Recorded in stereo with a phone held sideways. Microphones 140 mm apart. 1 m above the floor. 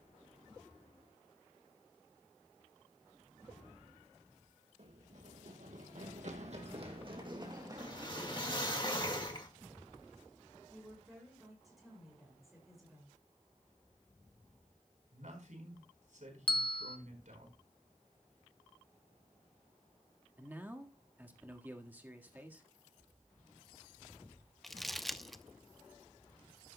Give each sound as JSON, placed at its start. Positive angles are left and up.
{"t": 4.8, "sound": "running footsteps", "side_deg": -55, "distance_m": 3.0}
{"t": 7.8, "sound": "a whoosh", "side_deg": 35, "distance_m": 1.9}
{"t": 10.7, "sound": "a woman speaking", "side_deg": -5, "distance_m": 8.5}
{"t": 15.1, "sound": "a man speaking", "side_deg": -65, "distance_m": 4.5}
{"t": 16.5, "sound": "a bell", "side_deg": 40, "distance_m": 0.7}
{"t": 20.4, "sound": "a man speaking", "side_deg": -15, "distance_m": 1.7}
{"t": 24.6, "sound": "crumpling", "side_deg": 0, "distance_m": 0.7}